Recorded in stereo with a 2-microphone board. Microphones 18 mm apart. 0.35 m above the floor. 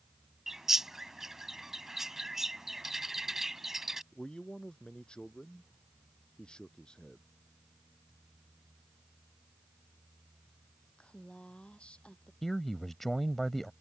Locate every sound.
0.5 s a bird: 25° right (ahead or behind)
4.1 s a man speaking: 50° left (ahead or behind)
11.0 s a woman speaking: 75° left (ahead or behind)
12.4 s a man speaking: 15° left (ahead or behind)